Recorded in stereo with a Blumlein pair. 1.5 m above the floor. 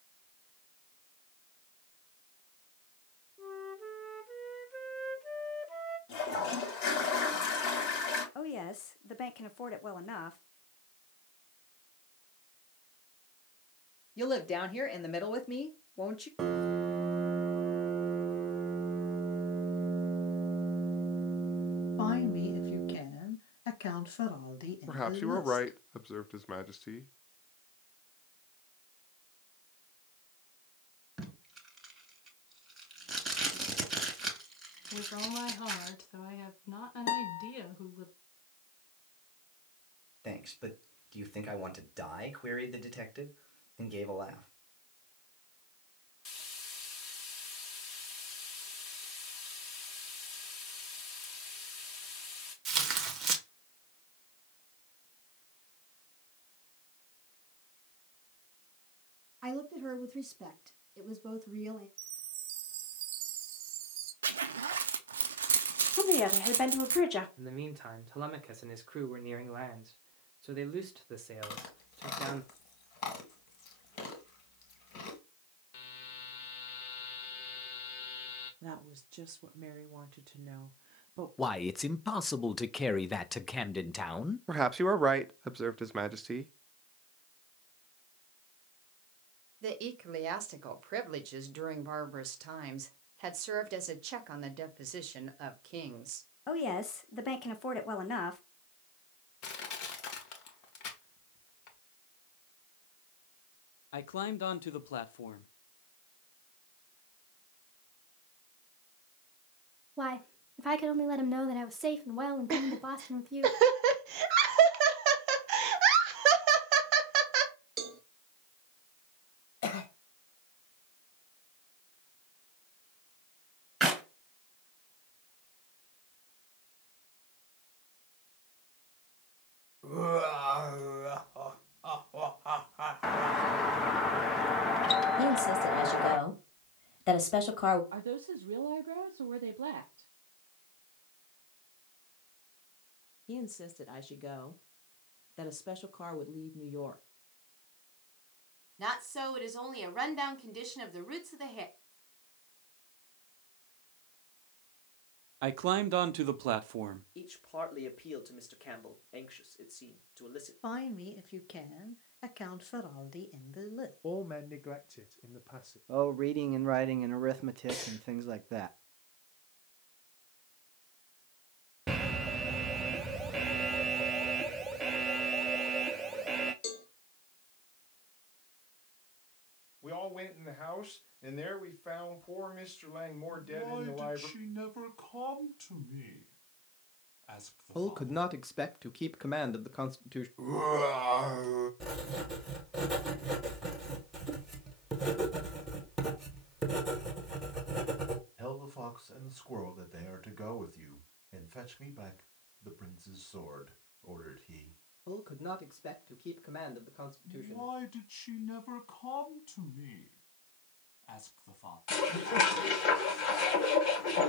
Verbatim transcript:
Oh yes, the bank can afford it well enough. You'll live down here in the middle with me, won't you? Find me if you can. Account Feraldi. Perhaps you are right, observed His Majesty. With all my heart, though I have not an idea who would... Thanks, but do you think I want to die? Queried the detective, and gave a laugh. I looked at her with respect. It was both real and... Henrietta had been to Abrija. In the meantime, Telemachus and his crew were nearing land, so they loosed the sails, took down... That was just what Mary wanted to know. But why, it's impossible to carry that to Camden Town. Perhaps you are right, observed His Majesty. The ecclesiastical privileges during barbarous times had served as a check on the deposition of kings. Oh yes, the bank can afford it well enough. I climbed onto the platform. Why, if I could only let him know that I was safe and well and coming to Boston with you. He insisted I should go. That a special car... Are those his real eyebrows, or were they blacked? He insisted I should go. That a special car would leave New York. Not so, it is only a rundown condition of the roots of the hair. I climbed onto the platform. Each partly appealed to Mister Campbell, anxious, it seemed, to elicit... Find me, if you can, Account Feraldi in the list. All men neglect it in the passage. Oh, reading and writing and arithmetic and things like that. We all went in the house, and there we found poor Mister Langmore dead Why in the library. Why did she never come to me? Asked the Hull could not expect to keep command of the Constitution. Tell the fox and the squirrel that they are to go with you, and fetch me back the prince's sword, ordered he. Hull could not expect to keep command of the Constitution. Why did she never come to me? Asked the fox.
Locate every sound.
3.4 s a flute: straight ahead, 0.6 m
6.1 s a toilet flushing: 40° left, 1.8 m
8.3 s a woman speaking: 35° left, 0.9 m
14.2 s a woman speaking: 20° left, 1.4 m
16.4 s a piano: 20° right, 0.8 m
22.0 s a woman speaking: 50° left, 1.3 m
24.9 s a man speaking: 20° left, 0.6 m
31.2 s tape being pulled: 10° right, 2 m
34.9 s a woman speaking: 45° left, 1.8 m
37.1 s a guitar: 50° left, 0.9 m
40.2 s a man speaking: 5° left, 1.8 m
46.2 s frying: 25° left, 1.5 m
52.6 s tearing paper: 20° right, 1.1 m
59.4 s a woman speaking: 20° right, 1.5 m
62.0 s a chime: 45° right, 0.5 m
64.2 s a zipper: 70° right, 0.6 m
66.0 s a woman speaking: 15° left, 1.5 m
67.4 s a man speaking: 30° right, 0.8 m
71.4 s chewing: 40° left, 1.8 m
75.7 s a buzzer: 50° left, 0.8 m
78.6 s a woman speaking: 45° right, 0.6 m
81.4 s a man speaking: 10° left, 0.5 m
84.5 s a man speaking: 10° right, 0.5 m
89.6 s a woman speaking: 40° right, 0.9 m
96.5 s a woman speaking: 25° left, 1.1 m
99.4 s crushing: 35° left, 1.3 m
103.9 s a man speaking: 55° left, 0.5 m
110.0 s a woman speaking: 5° right, 1.1 m
112.5 s laughter: 40° right, 1.1 m
117.8 s a cowbell: 25° right, 0.8 m
119.6 s a cough: 50° left, 1.2 m
123.8 s a clap: 10° right, 2.0 m
129.8 s laughter: 20° right, 1.3 m
133.0 s a doorbell: 15° left, 0.8 m
135.2 s a woman speaking: 35° left, 1.8 m
137.9 s a woman speaking: 65° right, 0.5 m
143.3 s a woman speaking: 25° left, 0.8 m
148.8 s a woman speaking: 10° right, 1.7 m
155.4 s a man speaking: 45° right, 0.6 m
157.2 s a man speaking: 30° left, 1.5 m
160.6 s a woman speaking: 30° left, 0.9 m
164.0 s a man speaking: 20° left, 0.6 m
165.9 s a man speaking: 35° right, 0.5 m
167.7 s breathing: 10° left, 1.7 m
171.9 s an alarm: 10° right, 0.7 m
176.6 s a cowbell: 40° left, 1.2 m
179.8 s a man speaking: 15° left, 1.7 m
183.3 s a man speaking: 25° left, 1.8 m
187.8 s a man speaking: 10° left, 0.5 m
190.4 s laughter: 15° right, 0.9 m
191.8 s writing: 5° right, 1.7 m
198.4 s a man speaking: 5° right, 1.8 m
205.1 s a man speaking: 45° left, 1.2 m
207.3 s a man speaking: 40° left, 1.9 m
211.9 s dishes clattering: 35° left, 1.8 m